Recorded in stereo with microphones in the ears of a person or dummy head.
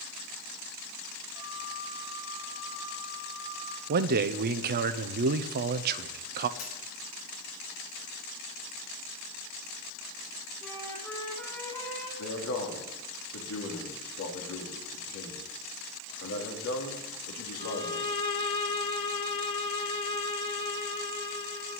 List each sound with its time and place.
1.4 s a flute: 10° right (ahead or behind), 1.1 m
3.9 s a man speaking: 55° right (ahead or behind), 0.9 m
6.6 s a dropped coin: 45° left (ahead or behind), 3.5 m
10.6 s a flute: 10° left (ahead or behind), 2 m
12.2 s a man speaking: 85° left, 3.5 m
17.6 s a violin: 25° left (ahead or behind), 2.5 m